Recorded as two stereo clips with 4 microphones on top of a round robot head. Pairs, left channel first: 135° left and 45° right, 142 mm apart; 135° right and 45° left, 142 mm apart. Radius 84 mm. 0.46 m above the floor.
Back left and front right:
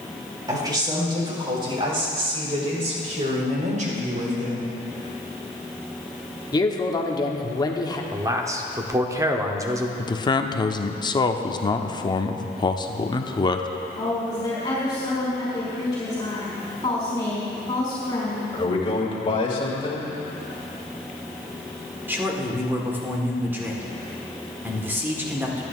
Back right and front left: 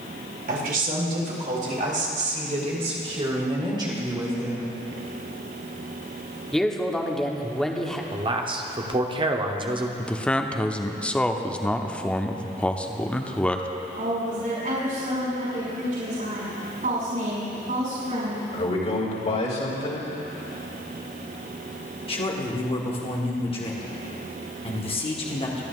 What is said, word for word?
After some difficulty, I succeeded in securing an interview with him. Years rolled on again, and Wendy had, alas, for poor Caroline's resolution. The phantasm itself is not a form of the possible intellect. Oh, was there ever someone had a creature's eye? False name, false friend. Are we going to buy something? Shortly, we were before New Madrid, and the siege conducted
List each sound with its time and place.
0.5 s a woman speaking: 20° left, 4 m; by 4.8 s 30° right, 2.5 m
6.5 s a man speaking: 140° left, 1.3 m
8.1 s a man speaking: 15° left, 1.2 m
10.0 s a man speaking: 145° left, 0.9 m
14.0 s a woman speaking: 75° left, 4.5 m
18.5 s a man speaking: 170° right, 2.5 m
22.1 s a man speaking: 115° right, 1.6 m